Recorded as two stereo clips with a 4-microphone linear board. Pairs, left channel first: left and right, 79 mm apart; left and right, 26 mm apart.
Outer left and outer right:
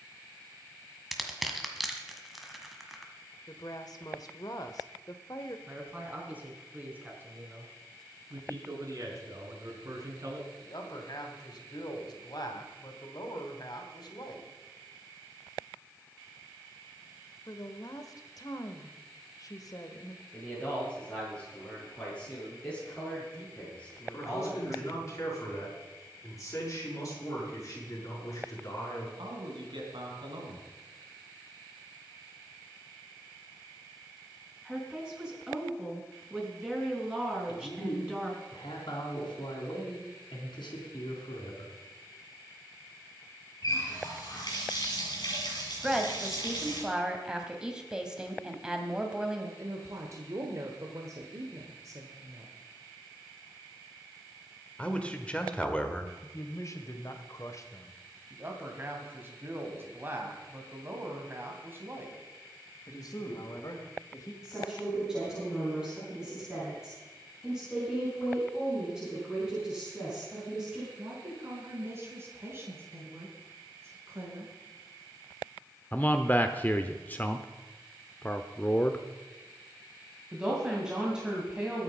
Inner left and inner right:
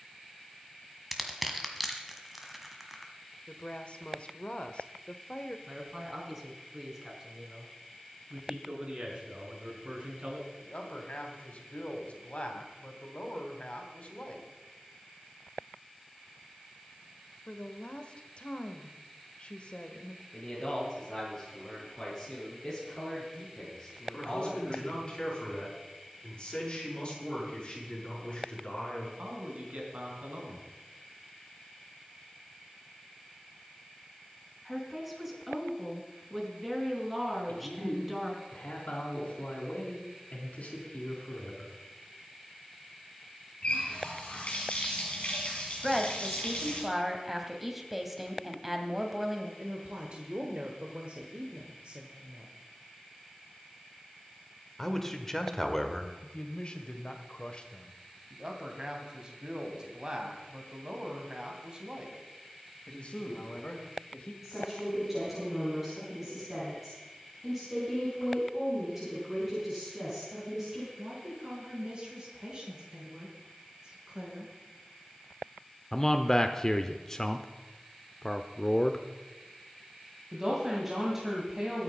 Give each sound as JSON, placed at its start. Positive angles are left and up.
{"t": 1.1, "sound": "crushing", "side_deg": 0, "distance_m": 1.8}
{"t": 3.5, "sound": "a woman speaking", "side_deg": 50, "distance_m": 1.1}
{"t": 5.7, "sound": "a man speaking", "side_deg": -20, "distance_m": 4.0}
{"t": 8.3, "sound": "a man speaking", "side_deg": -45, "distance_m": 4.0}
{"t": 10.6, "sound": "a man speaking", "side_deg": 55, "distance_m": 2.5}
{"t": 17.5, "sound": "a woman speaking", "side_deg": 50, "distance_m": 1.5}
{"t": 20.3, "sound": "a man speaking", "side_deg": 15, "distance_m": 9.0}
{"t": 24.1, "sound": "a man speaking", "side_deg": 40, "distance_m": 6.5}
{"t": 29.2, "sound": "a man speaking", "side_deg": -75, "distance_m": 4.5}
{"t": 34.6, "sound": "a woman speaking", "side_deg": -10, "distance_m": 5.0}
{"t": 37.5, "sound": "a man speaking", "side_deg": 60, "distance_m": 3.5}
{"t": 43.6, "sound": "a running tap", "side_deg": 55, "distance_m": 5.5}
{"t": 45.8, "sound": "a woman speaking", "side_deg": -10, "distance_m": 2.5}
{"t": 49.6, "sound": "a woman speaking", "side_deg": -45, "distance_m": 1.8}
{"t": 54.8, "sound": "a man speaking", "side_deg": 15, "distance_m": 1.7}
{"t": 56.2, "sound": "a man speaking", "side_deg": 40, "distance_m": 1.9}
{"t": 58.3, "sound": "a man speaking", "side_deg": -25, "distance_m": 2.5}
{"t": 62.9, "sound": "a man speaking", "side_deg": 45, "distance_m": 2.5}
{"t": 64.4, "sound": "a woman speaking", "side_deg": -10, "distance_m": 5.5}
{"t": 71.0, "sound": "a woman speaking", "side_deg": -30, "distance_m": 6.0}
{"t": 75.9, "sound": "a man speaking", "side_deg": 20, "distance_m": 0.8}
{"t": 80.3, "sound": "a woman speaking", "side_deg": -10, "distance_m": 2.5}